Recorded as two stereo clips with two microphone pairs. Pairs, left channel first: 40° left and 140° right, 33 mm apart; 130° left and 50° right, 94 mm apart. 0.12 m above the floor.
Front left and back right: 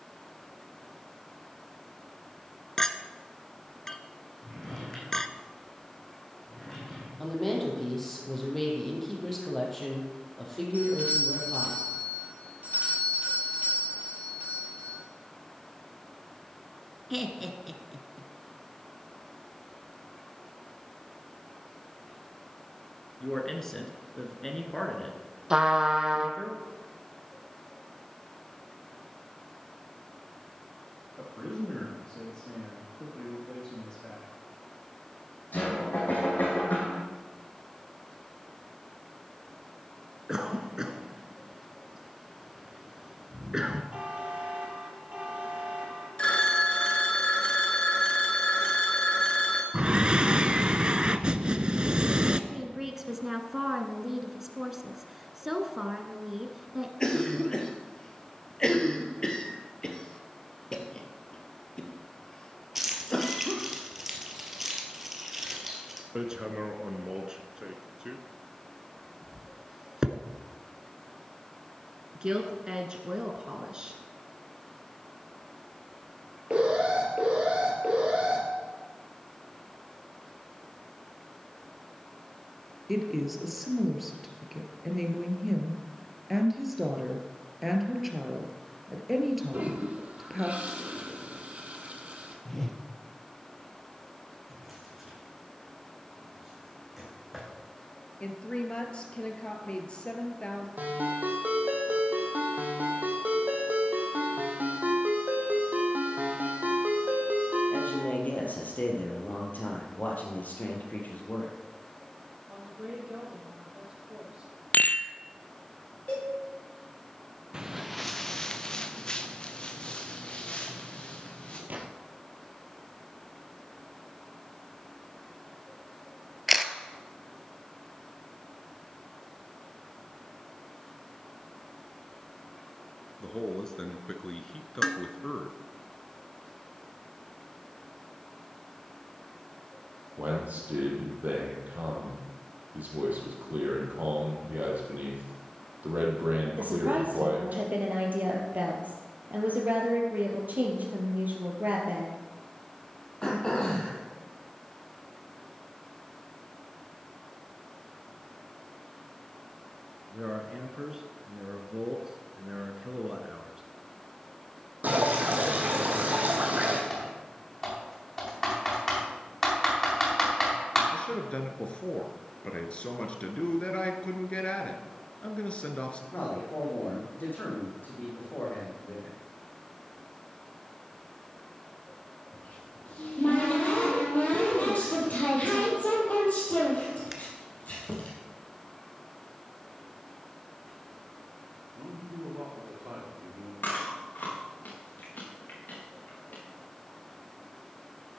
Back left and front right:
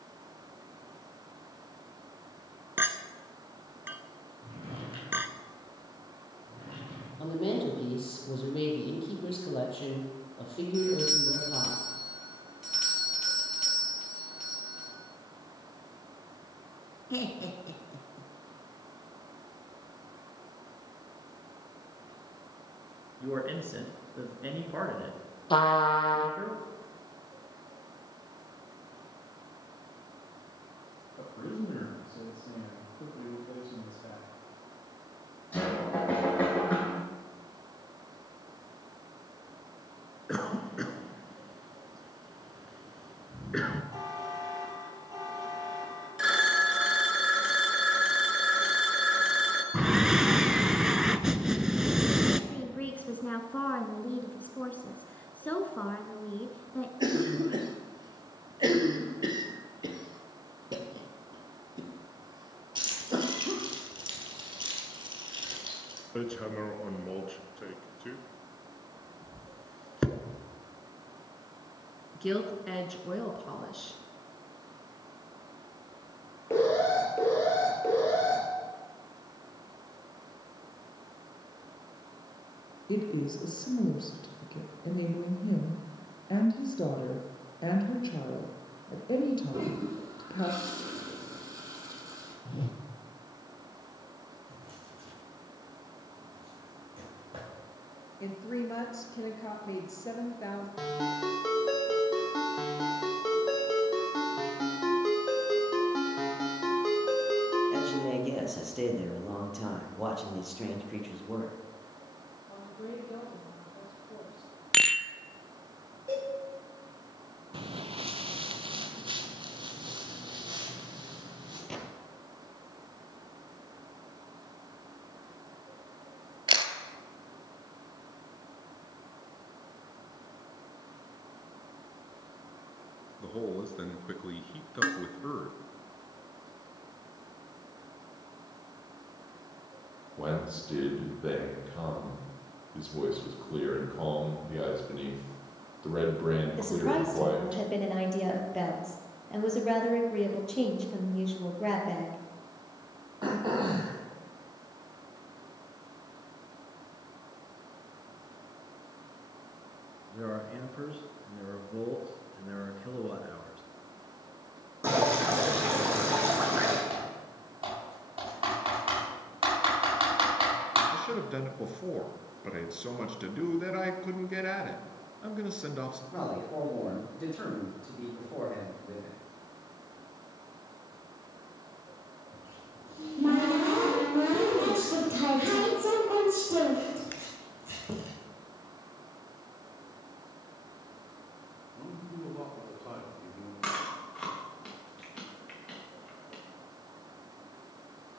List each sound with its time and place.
2.8 s a clink: 15° right, 0.9 m
4.4 s a drawer: 35° right, 3.5 m
7.2 s a woman speaking: 125° left, 4 m
10.7 s a doorbell: 135° right, 3.5 m
17.1 s laughter: 140° left, 1.3 m
23.2 s a man speaking: 15° right, 1.8 m
25.5 s a trumpet: 155° left, 1.1 m
31.2 s a man speaking: 110° left, 4.5 m
35.5 s knocking: 55° left, 4 m
40.3 s a cough: 155° right, 1.2 m
43.9 s a buzzer: 95° right, 2.5 m
46.2 s a phone ringing: 30° left, 1.3 m
49.7 s breathing: 125° right, 0.5 m
52.5 s a woman speaking: 165° left, 1.1 m
57.0 s a cough: 20° right, 2 m
62.8 s keys jangling: 55° right, 2 m
66.2 s hammering: 160° right, 1.1 m
72.2 s a woman speaking: 145° right, 1.3 m
76.5 s an alarm: 175° right, 3.5 m
82.9 s a woman speaking: 140° left, 2.0 m
89.5 s a toilet flushing: 100° right, 1.8 m
92.5 s a whoosh: 120° left, 1.1 m
94.5 s a drawer: 50° right, 4 m
98.2 s a woman speaking: 90° left, 2 m
100.8 s a ringtone: 140° right, 2.5 m
107.7 s a man speaking: 40° left, 3 m
112.5 s a woman speaking: 165° left, 4.5 m
114.7 s a rattle: 50° left, 0.5 m
116.1 s a cowbell: 10° left, 7 m
117.5 s footsteps: 70° right, 0.5 m; by 121.6 s 10° right, 3.5 m
121.7 s a gunshot: 145° right, 2 m
126.5 s a camera shutter: 50° right, 0.8 m
133.2 s a man speaking: 70° left, 1.1 m
134.8 s dishes clattering: 5° right, 0.8 m
140.2 s a man speaking: 125° right, 3.5 m
146.6 s a woman speaking: 145° right, 2.5 m
153.2 s throat clearing: 20° right, 3 m
160.1 s a man speaking: 105° right, 1.4 m
164.8 s dripping: 110° right, 2.5 m
166.9 s typing on a keyboard: 35° right, 7.5 m
170.9 s a man speaking: 30° left, 1.4 m
176.1 s a man speaking: 55° left, 5.5 m
182.3 s a cupboard door: 15° left, 4 m
187.1 s a finger snap: 165° left, 1.6 m
191.7 s a man speaking: 125° right, 6.5 m
193.6 s chewing: 45° left, 6.5 m